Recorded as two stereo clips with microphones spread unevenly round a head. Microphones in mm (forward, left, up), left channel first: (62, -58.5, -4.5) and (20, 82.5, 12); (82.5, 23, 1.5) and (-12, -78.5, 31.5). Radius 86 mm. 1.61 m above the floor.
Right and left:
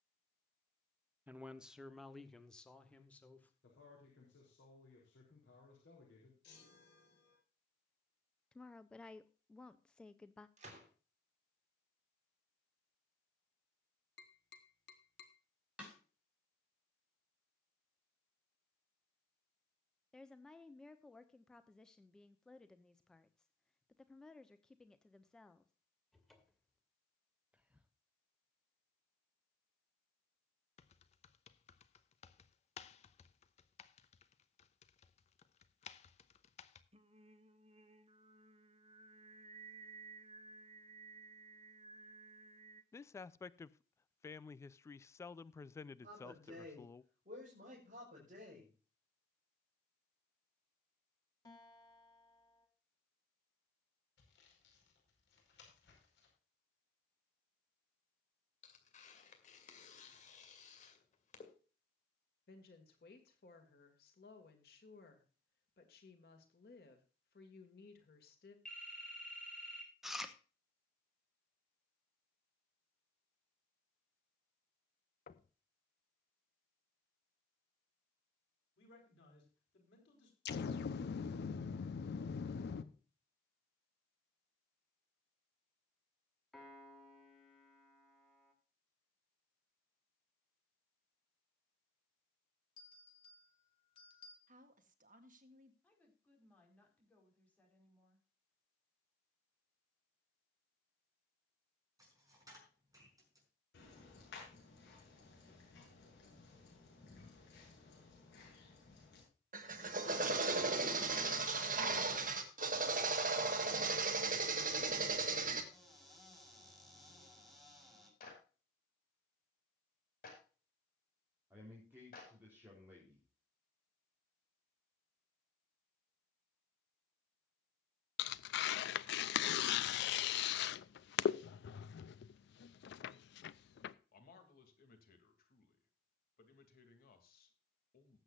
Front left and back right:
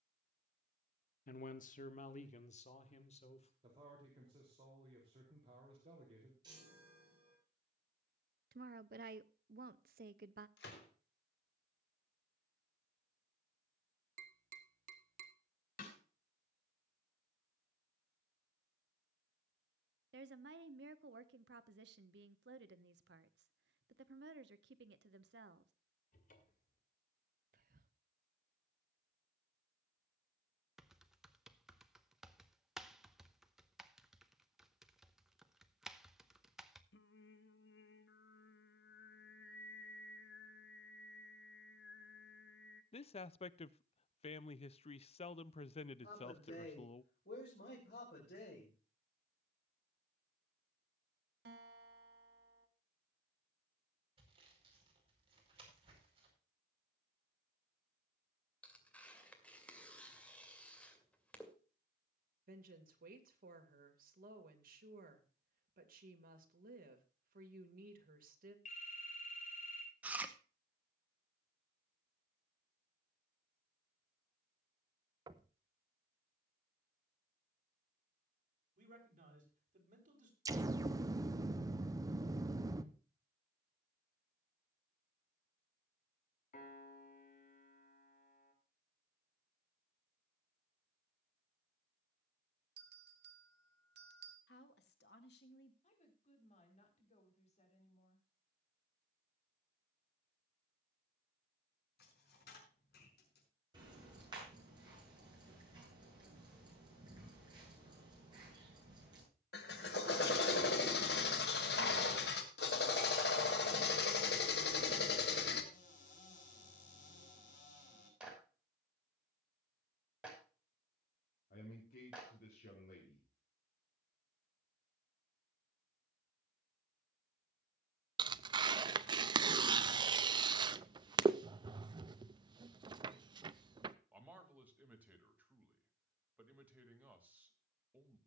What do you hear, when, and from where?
1.3 s a man speaking: 25° left, 1.0 m; by 3.5 s 5° left, 2 m
3.6 s a man speaking: 85° right, 3.5 m
6.4 s a chime: 75° right, 7.5 m
8.5 s a woman speaking: 160° right, 0.6 m
10.6 s a gunshot: 70° left, 3.5 m
14.2 s tapping: 110° right, 1.3 m
15.8 s a snare drum: 25° left, 5.5 m
20.1 s a woman speaking: 160° right, 0.8 m
26.1 s a cupboard door: 20° left, 2.5 m
27.5 s whispering: 170° right, 0.7 m
30.8 s typing on a keyboard: 65° right, 0.9 m
36.9 s singing: 60° left, 1.0 m
42.9 s a man speaking: straight ahead, 0.6 m
46.0 s a man speaking: 70° left, 5 m
51.5 s a guitar: 145° right, 1.5 m
54.2 s sawing: 85° right, 5 m
58.6 s tearing paper: 40° right, 2.5 m
62.5 s a woman speaking: 115° right, 2.5 m
68.7 s a phone ringing: 15° left, 5.5 m
70.0 s chewing: straight behind, 0.7 m
75.3 s knocking: 95° right, 0.7 m
78.8 s a man speaking: 105° right, 4.5 m
80.5 s an explosion: 65° right, 0.9 m
86.5 s a piano: 15° left, 3.5 m
92.8 s a bell: 135° right, 1.4 m
94.5 s a woman speaking: 80° left, 1.9 m
95.8 s a woman speaking: 5° left, 5 m
102.0 s a dropped coin: 40° left, 5.5 m
103.7 s ticking: 75° right, 8 m
109.5 s a drill: 80° left, 1.7 m
115.7 s a cupboard door: 15° left, 7 m
118.2 s a clap: 50° right, 5.5 m
121.5 s a man speaking: 30° left, 4 m
128.2 s tearing paper: 80° right, 0.5 m
134.1 s a man speaking: 55° right, 3 m